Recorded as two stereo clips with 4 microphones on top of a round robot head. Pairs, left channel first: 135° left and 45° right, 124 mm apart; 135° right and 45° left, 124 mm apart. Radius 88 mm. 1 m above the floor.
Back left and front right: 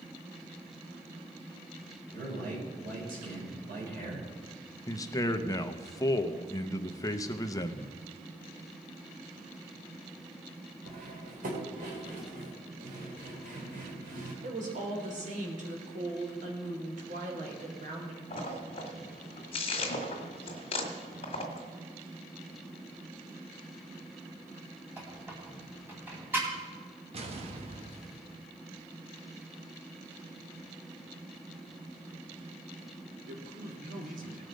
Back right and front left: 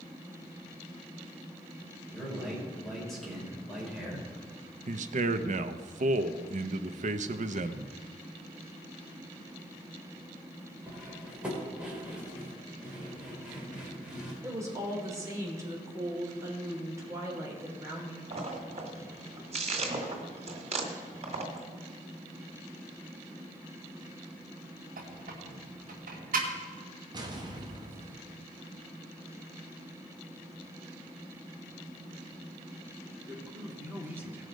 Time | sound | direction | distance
2.1 | a man speaking | 45° right | 5.5 m
4.9 | a man speaking | 70° left | 0.8 m
10.9 | cutlery clinking | 35° right | 3 m
14.4 | a woman speaking | 20° right | 3.5 m
18.3 | a splash | 85° left | 1.8 m
25.0 | a squeak | 30° left | 2.5 m
27.1 | an explosion | 10° right | 1.6 m
33.3 | a man speaking | 30° right | 2 m